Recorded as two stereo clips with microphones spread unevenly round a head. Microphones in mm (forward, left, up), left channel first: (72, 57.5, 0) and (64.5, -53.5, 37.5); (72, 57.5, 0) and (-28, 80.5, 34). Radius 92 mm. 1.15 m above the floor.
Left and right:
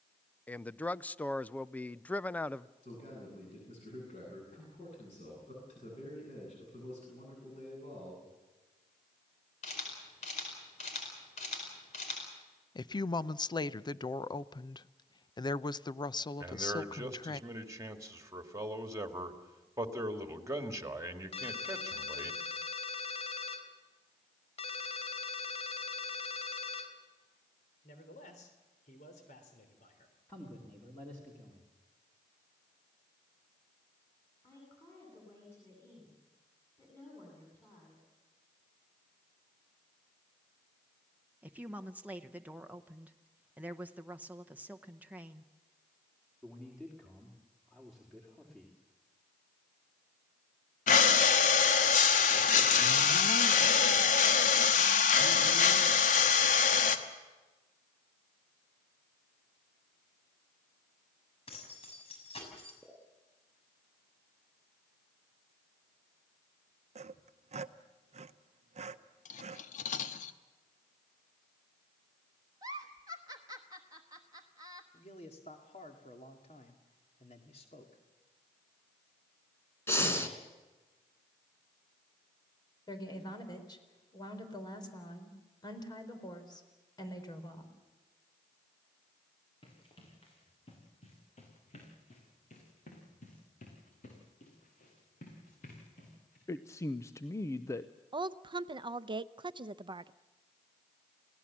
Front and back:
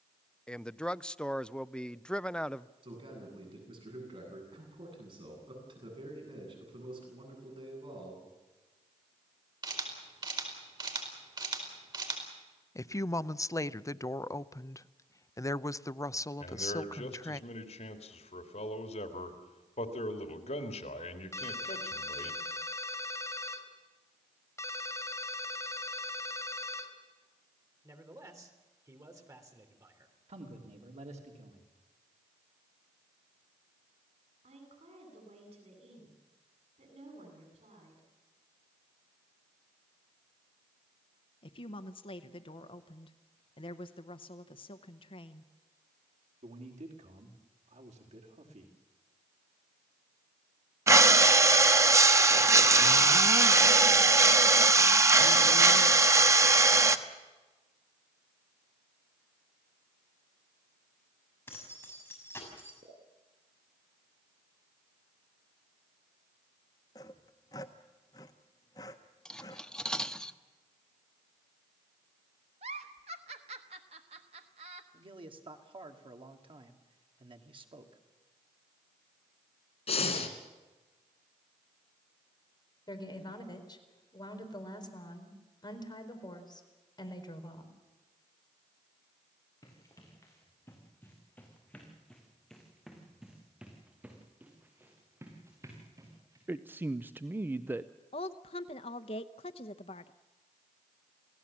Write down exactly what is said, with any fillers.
And the drugstores will be driven out of So candidly did Mister Hoopdriver comport himself up to the very edge of the most wonderful day of all. A few moments later the door opened, and there was the rustle of a And there are silken just as train. many chances for a fellow as ever, but they're a little gun-shy and you can't catch them by... Nevertheless, he was fascinated by her. Come, good neighbor, let us begin. I inquired the way to the inn, but no one replied. A few moments later the door opened, and there was the rustle of a silken train. But when he did come, I was a bit huffy. Gilius thought hard for a long time, and then he spoke. Sergei Ivanovich wound up the last line, untied the horse, and they drove off. It seems to me that... Old Pump and Aldgate clutches at the bargain.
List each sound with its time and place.
0.5 s a man speaking: 40° left, 0.5 m
2.8 s a man speaking: 140° left, 9.5 m
9.6 s a camera shutter: 120° left, 4.5 m
12.8 s a woman speaking: 40° left, 0.7 m
16.4 s a man speaking: 30° right, 2 m
21.3 s a ringtone: 55° left, 2.5 m
27.8 s a man speaking: 110° left, 3.5 m
30.3 s a man speaking: 160° left, 3 m
34.4 s a woman speaking: 165° left, 8.5 m
41.4 s a woman speaking: 10° right, 1.0 m
46.4 s a man speaking: 170° left, 3 m
50.9 s breathing: 110° left, 1.2 m
61.5 s keys jangling: 55° left, 6.5 m
62.8 s a pop: 175° left, 7 m
67.0 s sawing: 70° right, 0.8 m
69.2 s cutlery clinking: 80° left, 0.9 m
72.6 s a giggle: 160° right, 0.9 m
74.9 s a man speaking: 135° left, 2 m
79.9 s breathing: 10° left, 2.5 m
82.9 s a woman speaking: 35° left, 4 m
89.6 s running footsteps: 45° left, 7.5 m; by 96.4 s 115° left, 8.5 m
96.5 s a man speaking: 85° left, 0.7 m
98.1 s a woman speaking: 45° right, 0.7 m